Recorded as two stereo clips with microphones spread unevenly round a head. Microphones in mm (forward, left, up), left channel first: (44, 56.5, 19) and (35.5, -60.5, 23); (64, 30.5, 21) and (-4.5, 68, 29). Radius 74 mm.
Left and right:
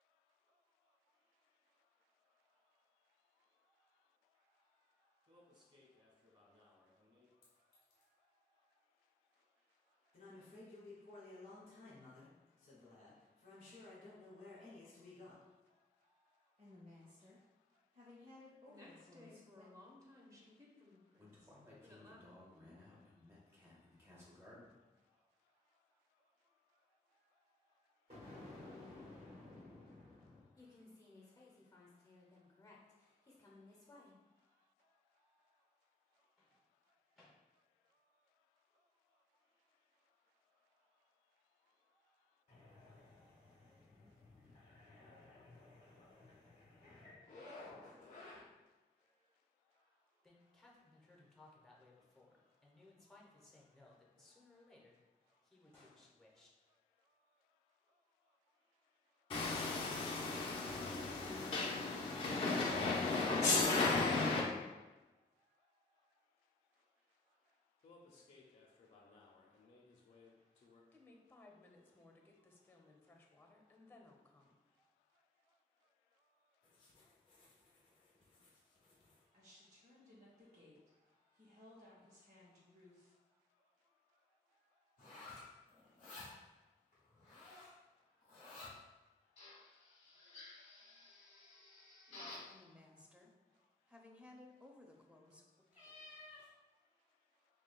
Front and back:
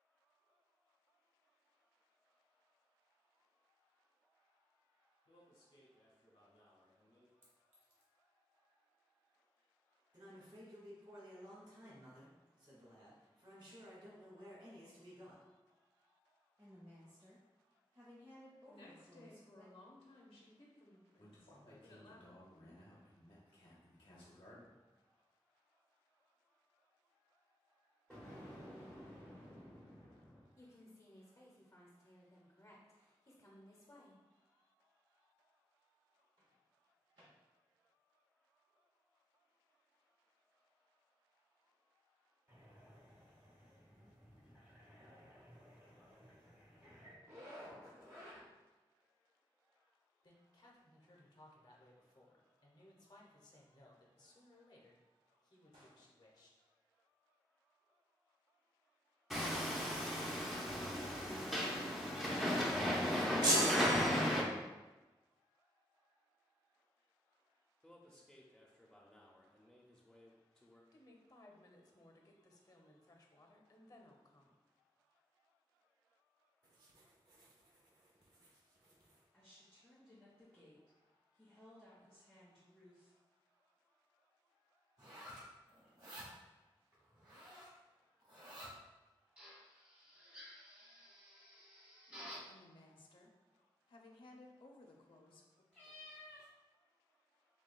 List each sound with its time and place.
5.3 s a man speaking: 45° right, 1.6 m
7.4 s a clink: 100° left, 1.5 m
10.1 s a man speaking: 120° left, 1.8 m
16.6 s a woman speaking: 145° right, 0.6 m
18.7 s a woman speaking: 35° right, 0.9 m
21.2 s a man speaking: 30° right, 1.3 m
28.1 s an explosion: 120° right, 1.1 m
30.6 s a woman speaking: 25° left, 0.7 m
36.4 s a microwave: 175° left, 0.6 m
42.5 s breathing: 105° left, 1.8 m
47.2 s a zipper: 115° left, 1.0 m
50.2 s a man speaking: straight ahead, 0.8 m
55.7 s a gunshot: 165° left, 1.2 m
59.3 s hammering: 75° left, 0.6 m
63.4 s a chime: 125° left, 1.2 m
67.8 s a man speaking: 60° left, 0.5 m
70.9 s a woman speaking: 15° left, 0.7 m
76.6 s writing: 145° left, 0.6 m
79.3 s a woman speaking: 115° right, 0.8 m
85.0 s a zipper: 125° left, 1.7 m
89.4 s a drill: 85° left, 1.5 m
92.5 s a woman speaking: 15° right, 0.6 m
95.7 s a cat meowing: 135° right, 1.3 m